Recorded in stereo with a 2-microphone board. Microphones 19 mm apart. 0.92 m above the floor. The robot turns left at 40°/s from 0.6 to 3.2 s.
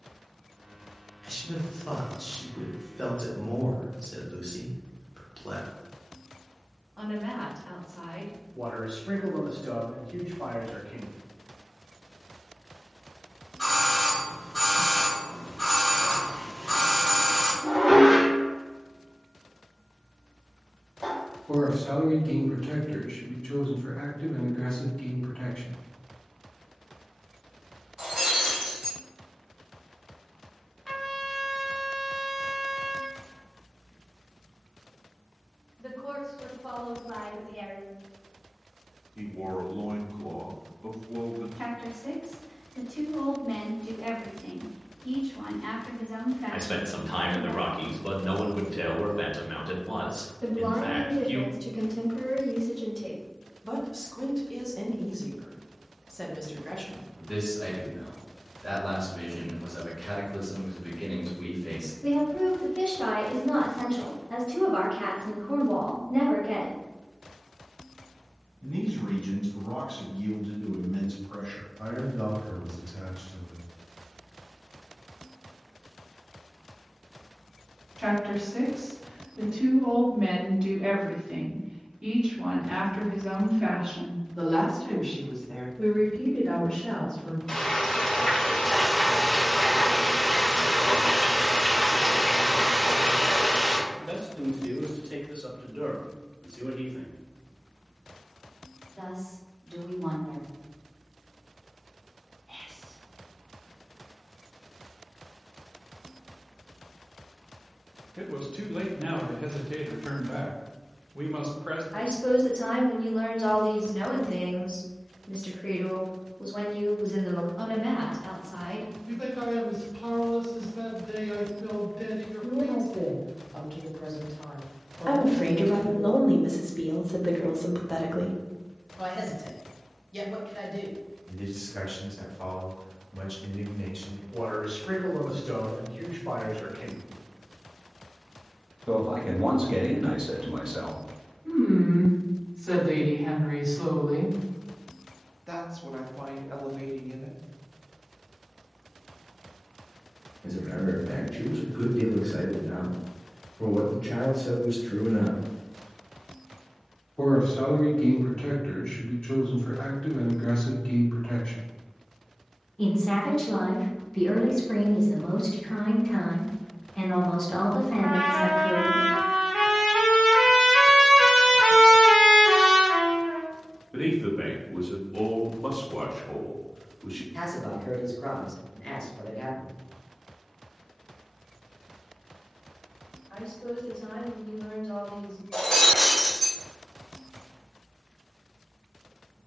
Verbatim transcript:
I should have thought she would have felt it more, said Lucy, perplexed. On a mat outside. Water is sprinkled on the stove and huge fires are kindled. Or a salaried game protector should be chosen for active and aggressive game protection. The corpse was followed by the parents. He wore a loincloth of woven. Chapter six. The two old men do everything, each one after his own fashion. I spent some time in the Rockies, but no one would tell where Phantom Mountain was. The blind fact, indifference you... to contemporary usage and tape. But squint is an easier, said Mister Gresham. This I do know. That last vision was of a cataclysm whose beginnings we face. We have proved the fish diet is not essential, as two of our cats in Cornwall never get it. In these regions, the rocks have yielded to immense pressure. Iron Docker was attached to them. Chapter six. The two old men do everything, each one after his own fashion. The last time she was there, we repeated our shouts for... The best thing to do is to take this up to Durham and see what he thinks. Thus, do we wonder? Yes. It was too late now to hesitate or turn back. We must press... I suppose the time when you learned all these knowing things, Mister Cradle, was when you was in the on a mat outside. You think I am as powerless as that day I fell dead in your place? Who has been, up to the present time? I'm afraid you're rather lonely, Missus Beale, said the girl sympathetically. I hesitated. Yet what could I do? In the discussions that followed, much indignation. Water is sprinkled on the stove and huge fires are kindled. So if I can once get in, I said to myself. Hmm, said Lady Henry slowly. That's what I find elevating in it. As a matter of fact, she was a good deal excited now. For what the child said was true enough. Or a salaried game protector should be chosen for active and aggressive game protection. In savage life, the early spring is the most trying time, and almost all the families have closed. Beneath the bank was an old musquash hole, which she... Passerby heard his cries and asked what had happened. I suppose the time when you learned all these...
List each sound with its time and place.
1.2 s a man speaking: 175° left, 0.7 m; by 5.7 s 100° left, 0.7 m
7.0 s a woman speaking: 30° right (ahead or behind), 0.9 m
8.5 s a man speaking: 60° right (ahead or behind), 1.5 m
13.6 s a doorbell: 35° left (ahead or behind), 1.3 m
17.6 s dishes clattering: 40° left (ahead or behind), 0.9 m
21.5 s a man speaking: 45° left (ahead or behind), 1.1 m
28.0 s breaking glass: 60° right (ahead or behind), 1.6 m
30.9 s a trumpet: 10° left (ahead or behind), 0.6 m
35.8 s a woman speaking: 15° right (ahead or behind), 1.1 m
39.1 s a man speaking: 60° right (ahead or behind), 1.2 m
41.6 s a woman speaking: 70° right (ahead or behind), 1.4 m
46.5 s a man speaking: 50° left (ahead or behind), 0.6 m
50.4 s a woman speaking: 30° right (ahead or behind), 0.8 m
53.6 s a woman speaking: 40° left (ahead or behind), 0.6 m
57.2 s a man speaking: 35° right (ahead or behind), 1.1 m
62.0 s a woman speaking: 65° right (ahead or behind), 1.1 m
68.6 s a man speaking: 55° left (ahead or behind), 1.7 m
71.8 s a man speaking: 5° left (ahead or behind), 0.7 m
78.0 s a woman speaking: 50° right (ahead or behind), 1.3 m
84.4 s a woman speaking: 15° left (ahead or behind), 0.8 m
85.8 s a woman speaking: 45° left (ahead or behind), 1.1 m
87.5 s frying: 45° left (ahead or behind), 1.7 m
93.9 s a man speaking: 65° right (ahead or behind), 0.9 m
98.9 s a woman speaking: 20° right (ahead or behind), 1.1 m
102.5 s whispering: 40° right (ahead or behind), 1.8 m
108.2 s a man speaking: 60° right (ahead or behind), 0.6 m
111.9 s a woman speaking: 65° left (ahead or behind), 0.6 m
117.6 s a woman speaking: 40° left (ahead or behind), 0.9 m
119.1 s a man speaking: 5° right (ahead or behind), 1.0 m
122.4 s a woman speaking: 60° left (ahead or behind), 1.2 m
125.1 s a woman speaking: 30° left (ahead or behind), 0.5 m
129.0 s a man speaking: 5° left (ahead or behind), 0.8 m
131.3 s a man speaking: 20° right (ahead or behind), 0.8 m
134.3 s a man speaking: 50° right (ahead or behind), 1.6 m
138.9 s a man speaking: 35° right (ahead or behind), 0.7 m
141.4 s a woman speaking: 60° right (ahead or behind), 1.4 m
145.5 s a woman speaking: 35° right (ahead or behind), 0.6 m
150.4 s a man speaking: 75° left (ahead or behind), 1.3 m
157.2 s a man speaking: 55° left (ahead or behind), 1.4 m
162.8 s a woman speaking: 25° left (ahead or behind), 0.7 m
168.0 s a trumpet: 60° right (ahead or behind), 0.6 m
173.9 s a man speaking: 5° right (ahead or behind), 0.7 m
177.3 s a man speaking: 50° left (ahead or behind), 0.8 m
183.3 s a woman speaking: 50° left (ahead or behind), 1.6 m
185.5 s breaking glass: 40° left (ahead or behind), 1.0 m